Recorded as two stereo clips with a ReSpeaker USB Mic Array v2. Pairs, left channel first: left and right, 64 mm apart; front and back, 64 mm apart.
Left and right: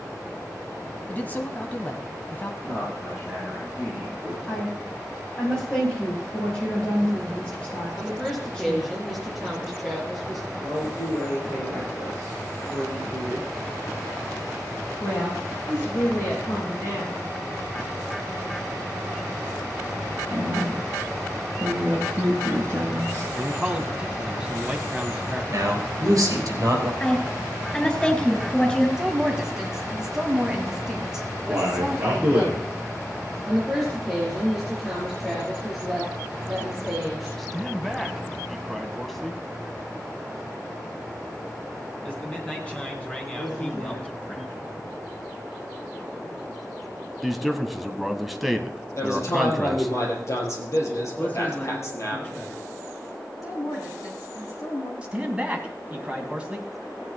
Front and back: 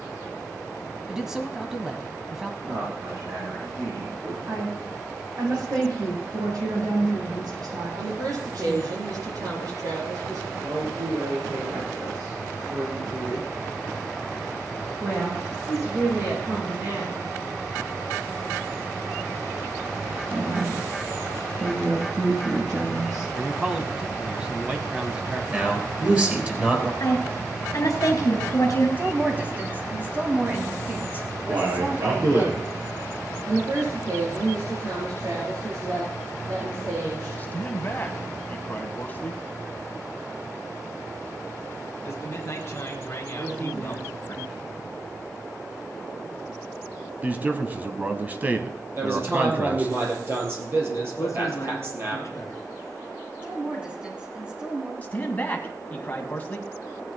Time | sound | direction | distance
1.1 | a man speaking | 105° left | 1.0 m
2.6 | a man speaking | 175° right | 8.5 m
4.5 | a woman speaking | 165° left | 9.5 m
8.0 | a woman speaking | straight behind | 5.5 m
10.6 | a woman speaking | 160° left | 9.5 m
15.0 | a woman speaking | 140° left | 9 m
20.3 | a woman speaking | 150° right | 7 m
23.4 | a man speaking | 130° right | 1.0 m
25.5 | a man speaking | 115° right | 4 m
27.0 | a woman speaking | 15° left | 3 m
29.0 | a woman speaking | 160° right | 1.6 m
31.5 | a man speaking | 155° right | 5 m
33.5 | a woman speaking | 175° right | 4 m
37.4 | a man speaking | 5° left | 1.5 m
42.0 | a man speaking | 25° left | 1.9 m
43.4 | a man speaking | 115° left | 4.5 m
47.2 | a man speaking | 175° right | 1.0 m
49.0 | a man speaking | 130° left | 4.5 m
51.2 | a man speaking | 25° left | 2.5 m
53.4 | a woman speaking | 110° left | 5 m
55.0 | a man speaking | 35° right | 1.6 m